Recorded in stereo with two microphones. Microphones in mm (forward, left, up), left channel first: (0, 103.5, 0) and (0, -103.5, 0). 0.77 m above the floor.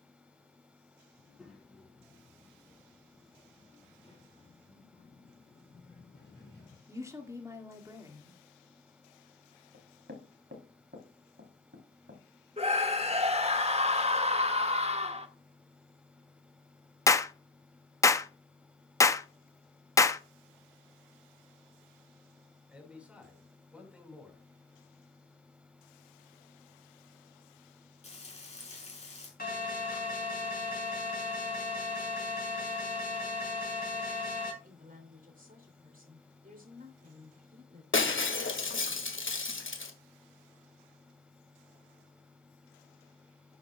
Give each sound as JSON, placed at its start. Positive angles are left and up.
{"t": 1.1, "sound": "a child speaking", "side_deg": -5, "distance_m": 4.5}
{"t": 6.9, "sound": "a woman speaking", "side_deg": -15, "distance_m": 1.9}
{"t": 9.7, "sound": "knocking", "side_deg": -60, "distance_m": 3.0}
{"t": 12.6, "sound": "a scream", "side_deg": -30, "distance_m": 1.7}
{"t": 17.1, "sound": "a clap", "side_deg": 15, "distance_m": 0.7}
{"t": 22.7, "sound": "a man speaking", "side_deg": -5, "distance_m": 3.5}
{"t": 28.0, "sound": "frying", "side_deg": 30, "distance_m": 5.0}
{"t": 29.4, "sound": "an alarm", "side_deg": 45, "distance_m": 5.0}
{"t": 34.6, "sound": "a woman speaking", "side_deg": -45, "distance_m": 3.0}
{"t": 37.9, "sound": "breaking glass", "side_deg": 70, "distance_m": 1.8}